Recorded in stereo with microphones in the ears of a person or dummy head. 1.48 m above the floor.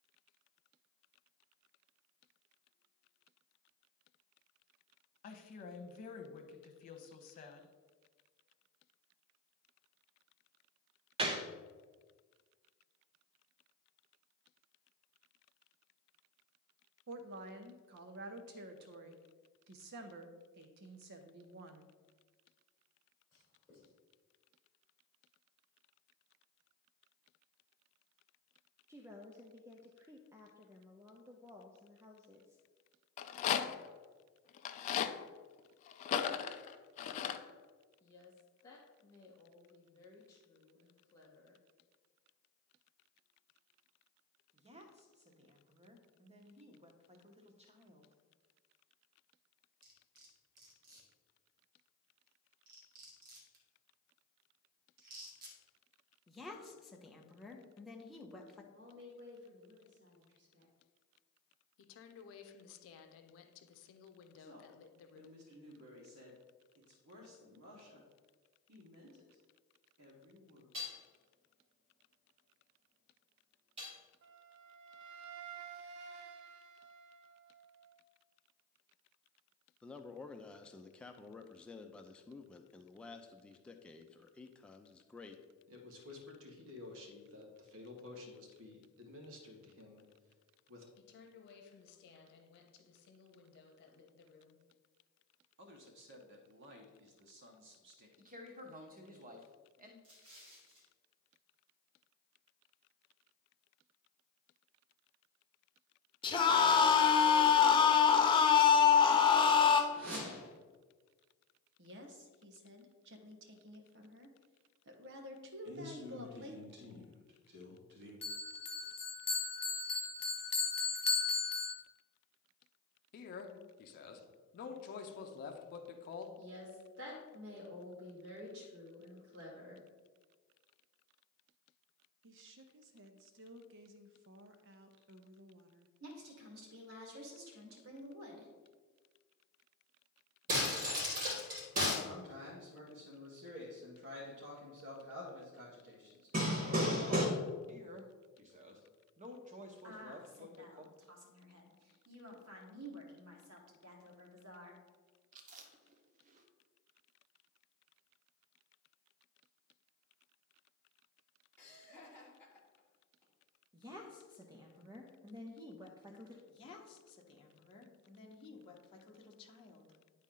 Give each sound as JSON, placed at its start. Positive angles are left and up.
{"t": 5.2, "sound": "a woman speaking", "side_deg": 45, "distance_m": 0.9}
{"t": 11.2, "sound": "a gunshot", "side_deg": -30, "distance_m": 0.5}
{"t": 17.1, "sound": "a woman speaking", "side_deg": -60, "distance_m": 0.7}
{"t": 23.3, "sound": "writing", "side_deg": 15, "distance_m": 3.0}
{"t": 28.9, "sound": "a woman speaking", "side_deg": -15, "distance_m": 0.5}
{"t": 33.2, "sound": "a rattle", "side_deg": 40, "distance_m": 0.5}
{"t": 38.0, "sound": "a woman speaking", "side_deg": 15, "distance_m": 1.2}
{"t": 44.5, "sound": "a woman speaking", "side_deg": -30, "distance_m": 1.0}
{"t": 49.8, "sound": "cutlery clinking", "side_deg": -55, "distance_m": 1.7}
{"t": 56.3, "sound": "a woman speaking", "side_deg": -5, "distance_m": 1.0}
{"t": 58.7, "sound": "a woman speaking", "side_deg": -75, "distance_m": 2.0}
{"t": 61.8, "sound": "a woman speaking", "side_deg": 75, "distance_m": 0.7}
{"t": 64.4, "sound": "a woman speaking", "side_deg": -80, "distance_m": 1.5}
{"t": 70.7, "sound": "hammering", "side_deg": -35, "distance_m": 3.5}
{"t": 74.2, "sound": "a flute", "side_deg": -60, "distance_m": 0.5}
{"t": 79.8, "sound": "a man speaking", "side_deg": 5, "distance_m": 0.5}
{"t": 85.7, "sound": "a man speaking", "side_deg": -75, "distance_m": 1.6}
{"t": 91.0, "sound": "a woman speaking", "side_deg": 60, "distance_m": 1.2}
{"t": 95.6, "sound": "a man speaking", "side_deg": -60, "distance_m": 1.0}
{"t": 98.2, "sound": "a man speaking", "side_deg": -40, "distance_m": 1.0}
{"t": 100.0, "sound": "an explosion", "side_deg": -35, "distance_m": 2.0}
{"t": 106.2, "sound": "a scream", "side_deg": 25, "distance_m": 0.9}
{"t": 109.9, "sound": "a whoosh", "side_deg": -75, "distance_m": 2.0}
{"t": 111.8, "sound": "a woman speaking", "side_deg": -70, "distance_m": 1.2}
{"t": 115.6, "sound": "a man speaking", "side_deg": -60, "distance_m": 2.5}
{"t": 118.2, "sound": "a bell", "side_deg": 35, "distance_m": 0.7}
{"t": 123.1, "sound": "a man speaking", "side_deg": 50, "distance_m": 0.8}
{"t": 126.4, "sound": "a woman speaking", "side_deg": -70, "distance_m": 2.0}
{"t": 132.2, "sound": "a woman speaking", "side_deg": -60, "distance_m": 0.7}
{"t": 136.0, "sound": "a woman speaking", "side_deg": -85, "distance_m": 2.0}
{"t": 140.5, "sound": "breaking glass", "side_deg": -50, "distance_m": 3.0}
{"t": 142.1, "sound": "a man speaking", "side_deg": -70, "distance_m": 1.6}
{"t": 146.3, "sound": "hammering", "side_deg": -45, "distance_m": 1.3}
{"t": 147.7, "sound": "a man speaking", "side_deg": -35, "distance_m": 0.9}
{"t": 149.8, "sound": "a woman speaking", "side_deg": -80, "distance_m": 1.6}
{"t": 155.3, "sound": "chewing", "side_deg": -45, "distance_m": 0.8}
{"t": 161.6, "sound": "laughter", "side_deg": 10, "distance_m": 3.0}
{"t": 163.7, "sound": "a woman speaking", "side_deg": -20, "distance_m": 0.6}
{"t": 166.5, "sound": "a woman speaking", "side_deg": 30, "distance_m": 1.3}